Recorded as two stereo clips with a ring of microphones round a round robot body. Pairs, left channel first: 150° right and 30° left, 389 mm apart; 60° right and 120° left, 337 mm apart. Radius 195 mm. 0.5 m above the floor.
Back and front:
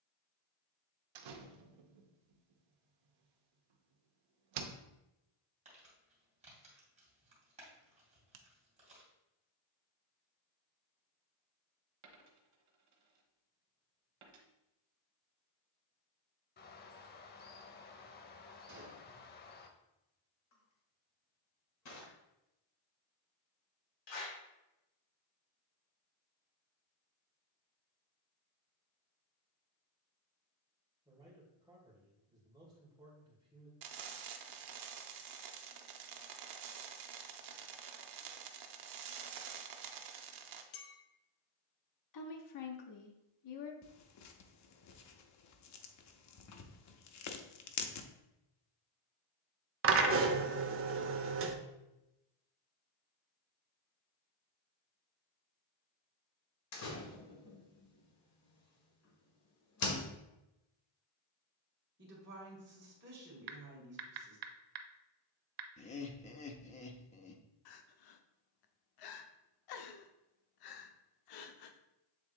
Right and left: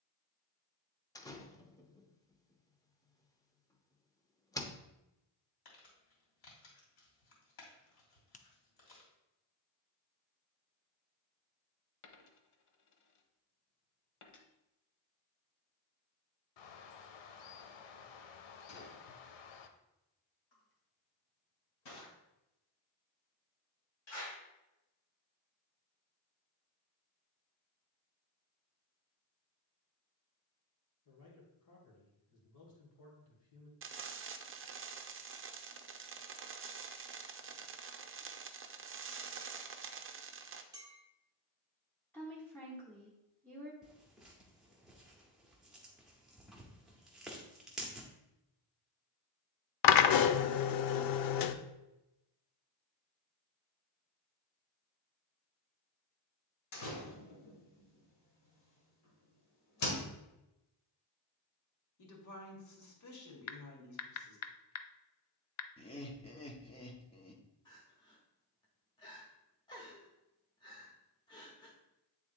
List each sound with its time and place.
1.1 s a door slam: 20° left, 0.8 m
5.7 s crumpling: 45° right, 2.5 m
8.3 s a finger snap: straight ahead, 0.6 m
12.0 s a dropped coin: 20° right, 1.1 m
16.6 s a bird: 85° right, 0.6 m
18.7 s a gunshot: 30° right, 1.4 m
20.5 s crushing: 100° right, 1.8 m
24.1 s a clap: 110° right, 2.5 m
31.1 s a man speaking: 50° right, 2 m
33.8 s frying: 65° left, 0.7 m
40.7 s a clink: 175° right, 0.8 m
42.1 s a woman speaking: 145° right, 0.9 m
43.8 s tearing paper: 150° right, 0.7 m
49.8 s a drill: 30° right, 0.6 m
56.7 s a door slam: 105° right, 1.8 m
62.0 s a woman speaking: 30° right, 2 m
63.5 s typing on a keyboard: 10° right, 0.6 m
65.8 s laughter: 105° right, 0.7 m
67.7 s crying: 135° right, 0.6 m